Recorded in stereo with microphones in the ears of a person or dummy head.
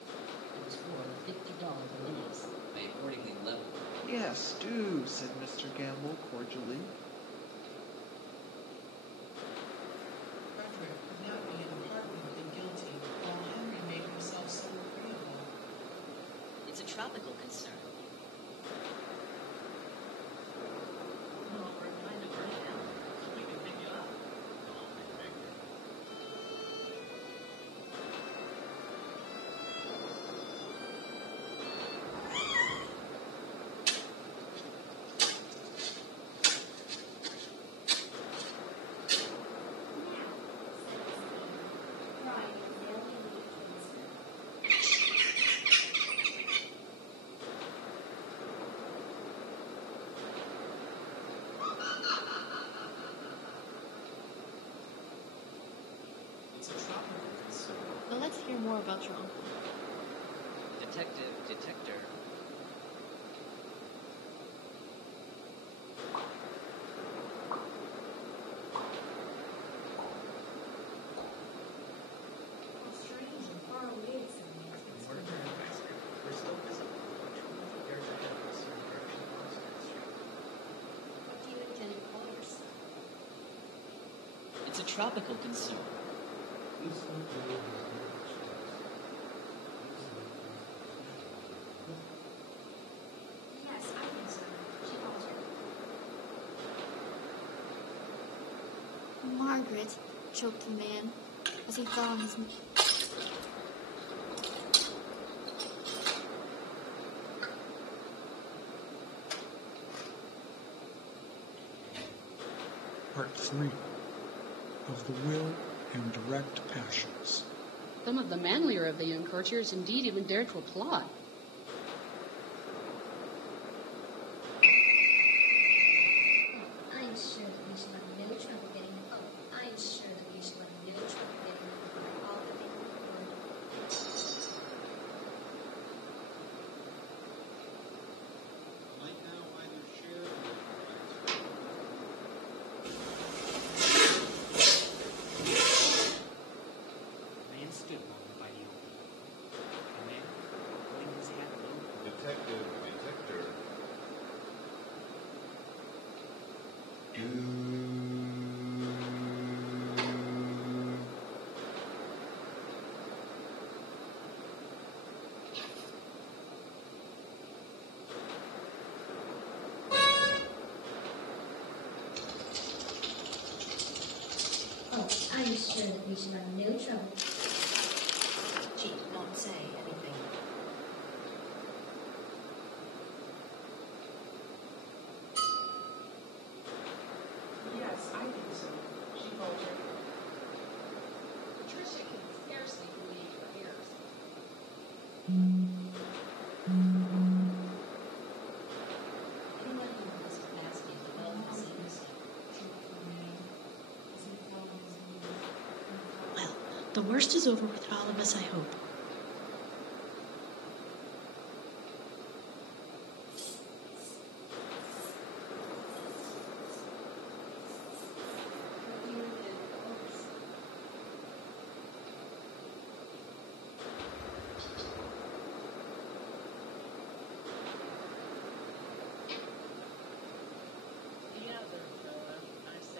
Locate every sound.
0.6 s a man speaking: 30° right (ahead or behind), 5 m
2.7 s a man speaking: 85° right, 2.5 m
4.0 s a woman speaking: 10° left (ahead or behind), 0.7 m
10.6 s a woman speaking: 45° left (ahead or behind), 6 m
16.7 s a man speaking: centre (ahead or behind), 1.4 m
21.4 s a man speaking: centre (ahead or behind), 8 m
26.0 s a violin: 80° left, 6.5 m
32.1 s a cat meowing: 10° left (ahead or behind), 0.6 m
33.9 s breathing: 40° right (ahead or behind), 3.5 m
39.9 s a woman speaking: 45° left (ahead or behind), 9 m
44.6 s a bird: 20° right (ahead or behind), 1.1 m
51.6 s a scream: 70° left (ahead or behind), 2 m
56.5 s a man speaking: 80° left, 1.6 m
58.1 s a woman speaking: 40° left (ahead or behind), 0.7 m
60.7 s a man speaking: 70° right (ahead or behind), 0.9 m
66.1 s a pop: 80° left, 4 m
72.8 s a woman speaking: 50° left (ahead or behind), 5 m
74.7 s a man speaking: 70° left (ahead or behind), 3 m
81.3 s a woman speaking: 40° right (ahead or behind), 1.9 m
84.7 s a man speaking: 35° right (ahead or behind), 1.2 m
86.8 s a man speaking: 10° left (ahead or behind), 9.5 m
93.5 s a woman speaking: 85° left, 6.5 m
99.2 s a woman speaking: 70° left (ahead or behind), 0.9 m
101.5 s crushing: 25° right (ahead or behind), 1.6 m
107.4 s a pop: 15° right (ahead or behind), 1.6 m
109.3 s a clink: 70° left (ahead or behind), 2 m
111.6 s a microwave: 5° right (ahead or behind), 7 m
113.2 s a man speaking: 10° left (ahead or behind), 0.6 m
118.1 s a woman speaking: 20° right (ahead or behind), 0.7 m
124.6 s an alarm: 60° left (ahead or behind), 2.0 m
126.5 s a woman speaking: 50° left (ahead or behind), 5.5 m
129.1 s a woman speaking: 85° left, 3.5 m
133.9 s a bell: 65° right (ahead or behind), 3 m
138.9 s a man speaking: 70° right (ahead or behind), 2.5 m
141.3 s a gunshot: 70° right (ahead or behind), 0.9 m
142.8 s a zipper: 45° right (ahead or behind), 4.5 m
147.4 s a man speaking: 40° left (ahead or behind), 1.0 m
151.9 s a man speaking: 15° left (ahead or behind), 2.5 m
157.1 s singing: 5° left (ahead or behind), 8 m
160.0 s tapping: 30° right (ahead or behind), 5 m
165.5 s whispering: 85° right, 1.9 m
169.9 s a door slam: 20° left (ahead or behind), 5 m
172.2 s typing on a keyboard: 35° right (ahead or behind), 2 m
174.9 s a woman speaking: 65° left (ahead or behind), 5 m
177.2 s crumpling: 75° left (ahead or behind), 1.3 m
178.8 s a woman speaking: 10° right (ahead or behind), 2.5 m
185.4 s a bell: 20° right (ahead or behind), 3 m
187.6 s a woman speaking: 5° left (ahead or behind), 9 m
191.6 s a woman speaking: 30° right (ahead or behind), 4 m
195.3 s a phone buzzing: 40° right (ahead or behind), 0.6 m
199.6 s a woman speaking: 35° left (ahead or behind), 4 m
201.1 s a woman speaking: 50° left (ahead or behind), 6 m
206.4 s a woman speaking: 55° right (ahead or behind), 0.9 m
213.3 s keys jangling: 10° right (ahead or behind), 5.5 m
218.8 s a woman speaking: 10° right (ahead or behind), 8.5 m
224.0 s tapping: 5° right (ahead or behind), 3 m
229.3 s a violin: 50° left (ahead or behind), 2 m
231.3 s a woman speaking: 15° right (ahead or behind), 0.8 m